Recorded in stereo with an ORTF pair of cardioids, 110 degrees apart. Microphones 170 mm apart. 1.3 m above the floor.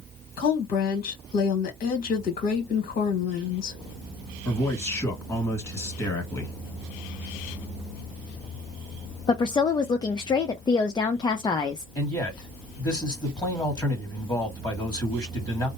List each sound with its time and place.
0.4 s a woman speaking: 60° left, 1.6 m
4.5 s a man speaking: 15° left, 2.0 m
9.3 s a woman speaking: 25° left, 0.5 m
11.9 s a man speaking: 20° left, 1.9 m